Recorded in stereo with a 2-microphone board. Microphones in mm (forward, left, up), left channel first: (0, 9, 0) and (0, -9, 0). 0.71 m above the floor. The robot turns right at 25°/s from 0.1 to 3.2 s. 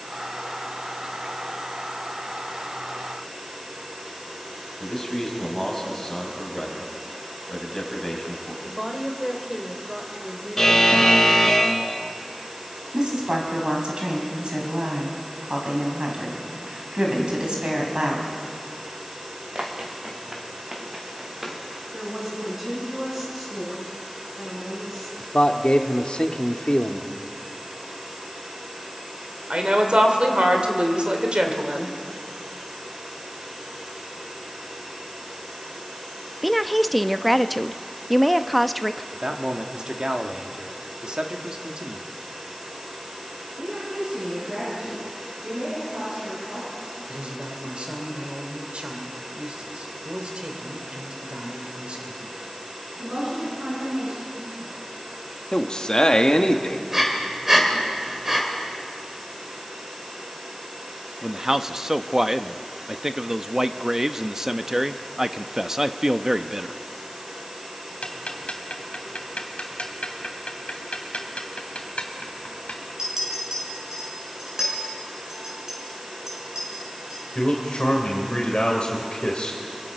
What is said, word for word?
For this reason, the loss of a son or brother, or the deprivation for the body of their king is brought to a zero. Missus Barker wants a drink, and so do I, called the young hunter, driven to despair at last. There was a continuous snore, and a moment's thought gave him a sinking feeling. I know it's awfully hard to lose like a gentleman. Be not hasty in your gratitude. You may have cause to rec- At that moment, Mister Galloway entered. The subject was continued. Be not hasty in your gratitude. You may have cause to recall. It is about my son, my only child, Eustace, who was taken and died recently. The motion of condemnation. Don't say anything. When the house is so quiet, I think of those white graves in the cemetery. I confess, I feel very bitter. He looked charming and greeted Alice with a kiss.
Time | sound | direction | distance
4.8 | a man speaking | 15° left (ahead or behind) | 5 m
8.7 | a woman speaking | 10° right (ahead or behind) | 2.5 m
10.6 | a buzzer | 20° left (ahead or behind) | 2.5 m
12.9 | a woman speaking | 50° right (ahead or behind) | 5 m
19.6 | running footsteps | 40° right (ahead or behind) | 3.5 m
21.9 | a woman speaking | 20° right (ahead or behind) | 7.5 m
25.2 | a man speaking | 60° left (ahead or behind) | 1.4 m
29.5 | a woman speaking | 60° right (ahead or behind) | 2.5 m
36.4 | a woman speaking | centre (ahead or behind) | 0.6 m
39.1 | a man speaking | 50° right (ahead or behind) | 1.7 m
43.6 | a woman speaking | 50° right (ahead or behind) | 10 m
47.1 | a man speaking | 65° right (ahead or behind) | 3 m
53.0 | a woman speaking | 65° right (ahead or behind) | 7 m
55.5 | a man speaking | 40° left (ahead or behind) | 1.4 m
56.9 | breathing | 15° right (ahead or behind) | 3 m
61.2 | a man speaking | 25° right (ahead or behind) | 0.6 m
68.0 | ticking | 80° left | 2.5 m
73.0 | a clink | 20° right (ahead or behind) | 7.5 m
77.3 | a man speaking | 60° left (ahead or behind) | 3 m